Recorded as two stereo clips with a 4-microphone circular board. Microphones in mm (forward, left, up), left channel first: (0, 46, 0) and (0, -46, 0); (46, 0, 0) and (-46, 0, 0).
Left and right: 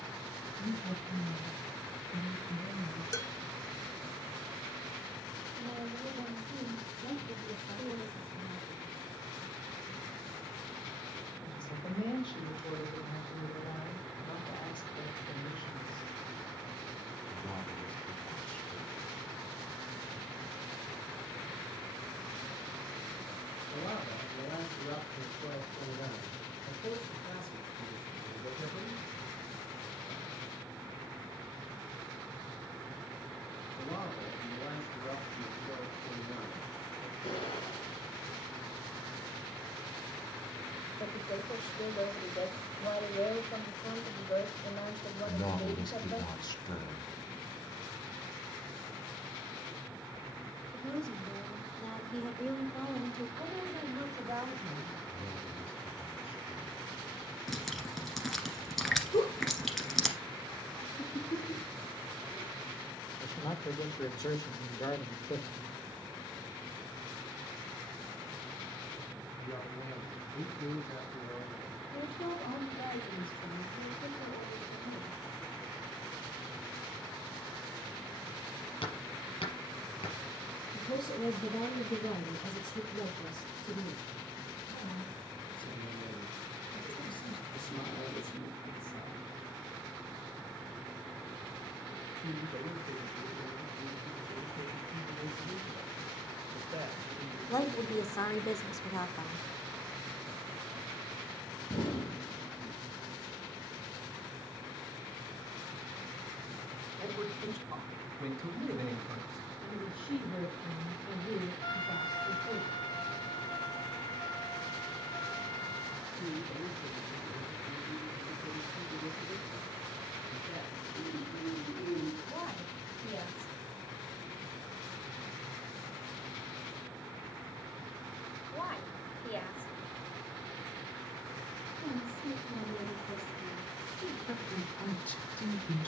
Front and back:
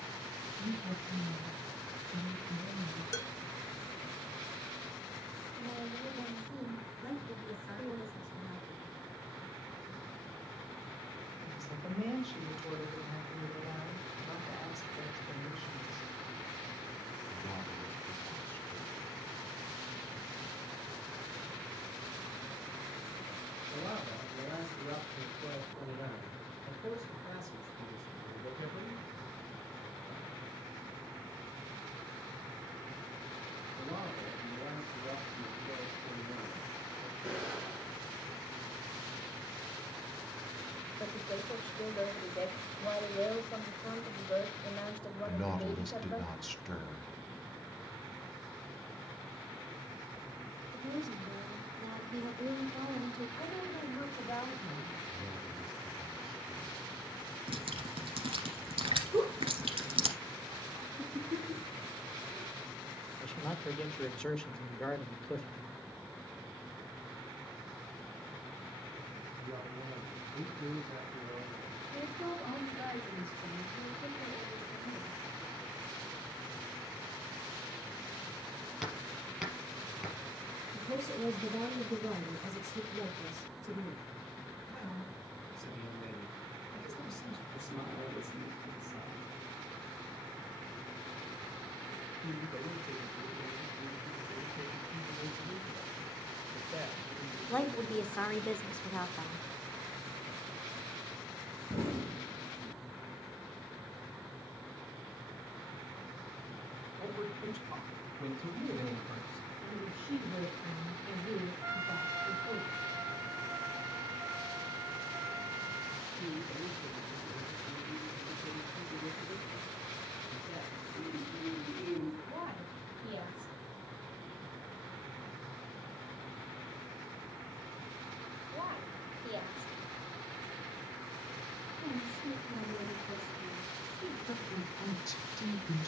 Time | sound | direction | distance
0.6 | a woman speaking | 150° left | 3.5 m
3.1 | dishes clattering | 50° left | 0.9 m
5.6 | a woman speaking | 110° right | 1.9 m
7.0 | a woman speaking | 100° left | 5 m
11.4 | a woman speaking | 90° left | 2 m
17.3 | a man speaking | 30° left | 1.4 m
23.7 | a man speaking | 130° left | 7 m
28.2 | a man speaking | 145° left | 3.5 m
33.8 | a man speaking | 150° left | 3.5 m
37.2 | an explosion | 105° left | 7 m
41.0 | a woman speaking | 75° left | 1.7 m
45.2 | a man speaking | 90° left | 1.4 m
50.7 | a woman speaking | 170° left | 1.7 m
53.4 | a woman speaking | 50° right | 2 m
55.1 | a man speaking | 100° left | 7.5 m
57.5 | dripping | straight behind | 1.3 m
59.1 | a giggle | 115° left | 2.5 m
63.2 | a man speaking | 75° left | 1.1 m
69.4 | a man speaking | 155° left | 3 m
71.9 | a woman speaking | 115° left | 6.5 m
78.8 | hammering | 95° left | 4.5 m
80.7 | a woman speaking | 125° left | 5.5 m
84.7 | a man speaking | 90° left | 3.5 m
87.5 | a man speaking | 120° left | 7 m
92.2 | a man speaking | 110° right | 2.0 m
97.5 | a woman speaking | 70° left | 0.9 m
101.7 | an explosion | 120° left | 3.5 m
107.0 | a man speaking | 135° right | 2.5 m
109.6 | a woman speaking | 110° left | 3.5 m
111.6 | a trumpet | 120° left | 1.9 m
116.2 | a man speaking | 125° left | 5 m
120.9 | a man speaking | 95° left | 5 m
122.3 | a woman speaking | 150° left | 3.5 m
128.5 | a woman speaking | 160° left | 1.5 m
131.7 | a woman speaking | 140° left | 5 m
134.3 | a woman speaking | 25° left | 1.4 m